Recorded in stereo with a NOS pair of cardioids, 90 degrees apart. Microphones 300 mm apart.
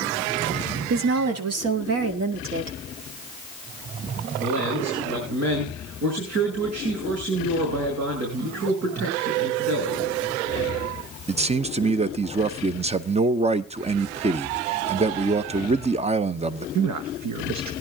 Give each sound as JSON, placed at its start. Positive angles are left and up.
{"t": 0.9, "sound": "a woman speaking", "azimuth_deg": -65, "distance_m": 1.5}
{"t": 4.4, "sound": "a man speaking", "azimuth_deg": -70, "distance_m": 5.5}
{"t": 11.3, "sound": "a man speaking", "azimuth_deg": -20, "distance_m": 0.8}
{"t": 16.8, "sound": "a man speaking", "azimuth_deg": -65, "distance_m": 1.1}